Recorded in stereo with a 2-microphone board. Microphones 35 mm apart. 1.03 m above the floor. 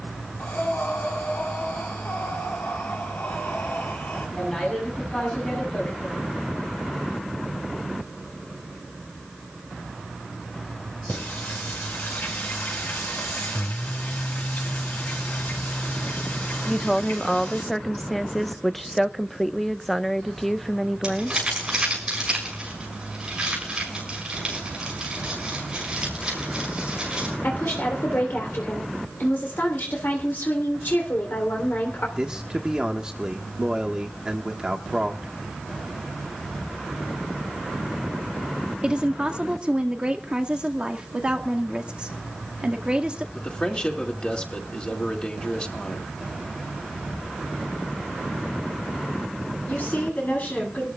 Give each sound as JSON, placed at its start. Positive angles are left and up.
{"t": 0.4, "sound": "breathing", "side_deg": 75, "distance_m": 3.0}
{"t": 4.4, "sound": "a woman speaking", "side_deg": 15, "distance_m": 8.0}
{"t": 11.1, "sound": "singing", "side_deg": 70, "distance_m": 6.5}
{"t": 16.6, "sound": "a woman speaking", "side_deg": 5, "distance_m": 0.6}
{"t": 21.0, "sound": "crumpling", "side_deg": -25, "distance_m": 6.5}
{"t": 27.4, "sound": "a woman speaking", "side_deg": 80, "distance_m": 3.0}
{"t": 32.2, "sound": "a man speaking", "side_deg": -25, "distance_m": 1.3}
{"t": 38.8, "sound": "a woman speaking", "side_deg": -30, "distance_m": 1.7}
{"t": 43.3, "sound": "a man speaking", "side_deg": 35, "distance_m": 2.5}
{"t": 49.7, "sound": "a woman speaking", "side_deg": 50, "distance_m": 9.5}